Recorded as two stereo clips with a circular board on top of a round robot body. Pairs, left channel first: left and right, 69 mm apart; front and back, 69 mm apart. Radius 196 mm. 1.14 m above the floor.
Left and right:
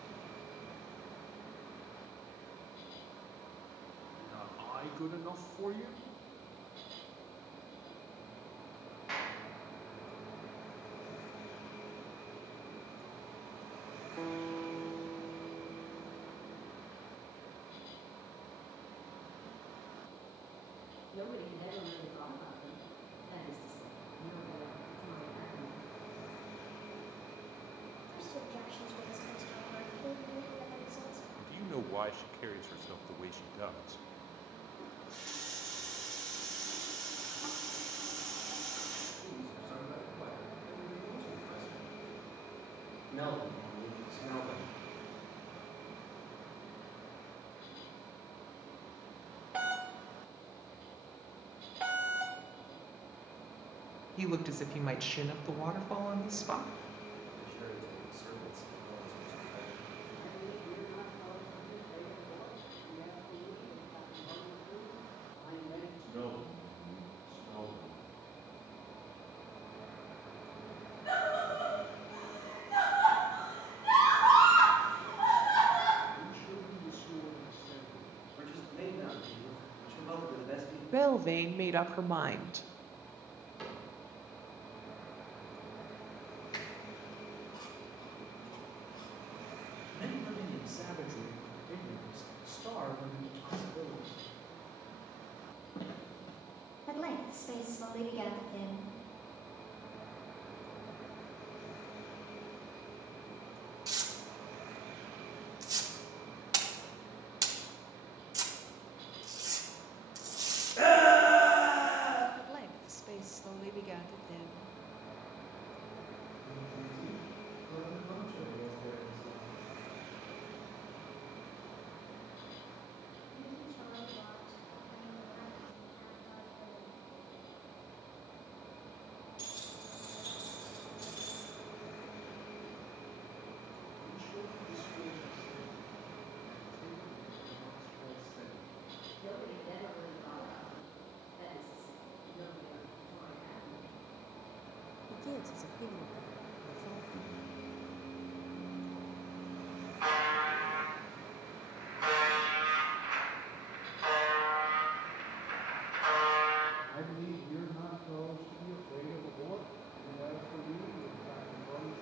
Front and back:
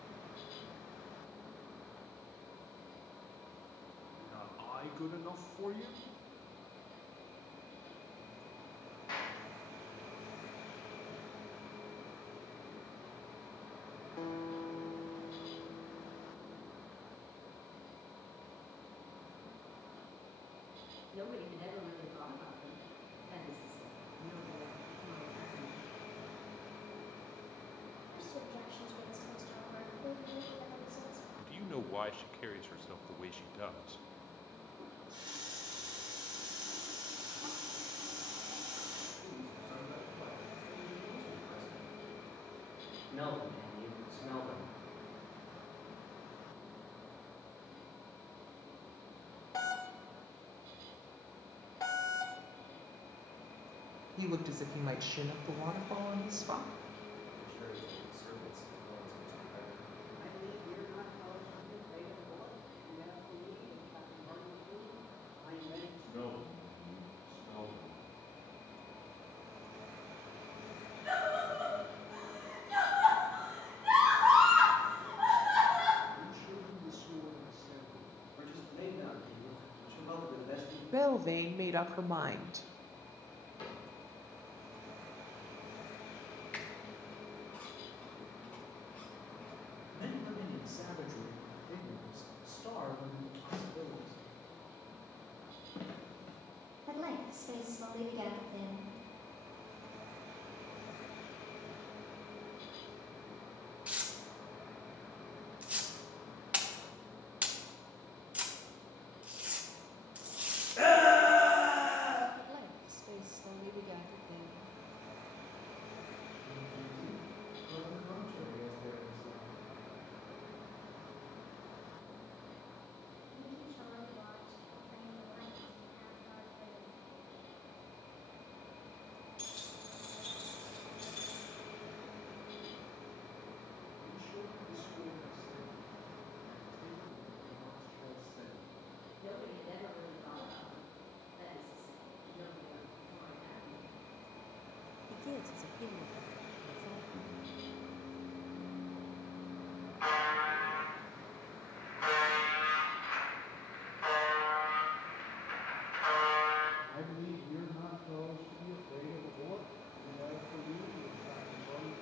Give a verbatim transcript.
Not I good enough for you? Nobody could ever really thought about them. That is to say, no other female person. First objections to this construct are clearly legal offenses. Do you know why she carries herself the way she does? Please start that quiet. Only the rules are present. Melvin, Annie. It's Melvin. He looked as if he might shin up the waterfall on the spot. The charioteering servants and fellows must prepare. I believe we are not fellows for this day of war, and as for me, as Captain Barton approved, I am ready to... Melvin, Annie. It's Melvin. You children with sword and standard. We're just maiden out here. We took over the best we could. Belvane made up her mind. Men living in savagery or ignorance starve under impossibilities. At length, space slowly began to thin. At length, space slowly began to thin. Indeed, quite on the contrary, as there is life. Me and Charlie watched the plane land at our grave. You children with sword and standard. Activity of gods well spent. Nobody had ever really thought about them. That is to say, nobody on Victoria Avenue. Begins as a hymn of them in the fall. I believe you're not fellows to be afraid of a war, and as for we, as Captain Barton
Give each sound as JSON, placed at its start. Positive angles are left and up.
{"t": 4.2, "sound": "a man speaking", "azimuth_deg": -50, "distance_m": 1.3}
{"t": 9.1, "sound": "a clap", "azimuth_deg": 0, "distance_m": 2.5}
{"t": 14.2, "sound": "a guitar", "azimuth_deg": 10, "distance_m": 0.5}
{"t": 21.1, "sound": "a woman speaking", "azimuth_deg": 115, "distance_m": 3.0}
{"t": 28.1, "sound": "a woman speaking", "azimuth_deg": -10, "distance_m": 1.8}
{"t": 31.4, "sound": "a man speaking", "azimuth_deg": -75, "distance_m": 0.8}
{"t": 34.8, "sound": "a running tap", "azimuth_deg": 170, "distance_m": 1.4}
{"t": 39.2, "sound": "a man speaking", "azimuth_deg": -35, "distance_m": 3.5}
{"t": 43.1, "sound": "a man speaking", "azimuth_deg": 60, "distance_m": 4.0}
{"t": 49.5, "sound": "a doorbell", "azimuth_deg": -25, "distance_m": 1.1}
{"t": 54.2, "sound": "a woman speaking", "azimuth_deg": 175, "distance_m": 0.8}
{"t": 57.4, "sound": "a man speaking", "azimuth_deg": -40, "distance_m": 2.5}
{"t": 60.1, "sound": "a man speaking", "azimuth_deg": 65, "distance_m": 4.0}
{"t": 66.0, "sound": "a man speaking", "azimuth_deg": -25, "distance_m": 2.5}
{"t": 71.0, "sound": "a scream", "azimuth_deg": 95, "distance_m": 3.0}
{"t": 76.1, "sound": "a man speaking", "azimuth_deg": 150, "distance_m": 1.5}
{"t": 78.4, "sound": "a man speaking", "azimuth_deg": -10, "distance_m": 3.5}
{"t": 80.9, "sound": "a woman speaking", "azimuth_deg": -140, "distance_m": 0.5}
{"t": 83.6, "sound": "a cupboard door", "azimuth_deg": 10, "distance_m": 2.5}
{"t": 86.5, "sound": "a squeak", "azimuth_deg": 70, "distance_m": 0.6}
{"t": 89.9, "sound": "a man speaking", "azimuth_deg": -20, "distance_m": 3.5}
{"t": 93.3, "sound": "a drawer", "azimuth_deg": 55, "distance_m": 0.6}
{"t": 96.9, "sound": "a woman speaking", "azimuth_deg": 150, "distance_m": 1.4}
{"t": 103.9, "sound": "tearing paper", "azimuth_deg": -115, "distance_m": 1.2}
{"t": 110.8, "sound": "a shout", "azimuth_deg": 50, "distance_m": 2.5}
{"t": 112.4, "sound": "a woman speaking", "azimuth_deg": -175, "distance_m": 0.6}
{"t": 116.4, "sound": "a man speaking", "azimuth_deg": 55, "distance_m": 2.5}
{"t": 123.3, "sound": "a woman speaking", "azimuth_deg": 60, "distance_m": 3.0}
{"t": 129.4, "sound": "keys jangling", "azimuth_deg": 75, "distance_m": 4.0}
{"t": 134.0, "sound": "a man speaking", "azimuth_deg": 10, "distance_m": 3.0}
{"t": 139.2, "sound": "a woman speaking", "azimuth_deg": 35, "distance_m": 2.5}
{"t": 145.1, "sound": "a woman speaking", "azimuth_deg": 55, "distance_m": 0.6}
{"t": 147.1, "sound": "singing", "azimuth_deg": 45, "distance_m": 0.7}
{"t": 150.0, "sound": "a buzzer", "azimuth_deg": -60, "distance_m": 2.0}
{"t": 156.8, "sound": "a man speaking", "azimuth_deg": 30, "distance_m": 0.9}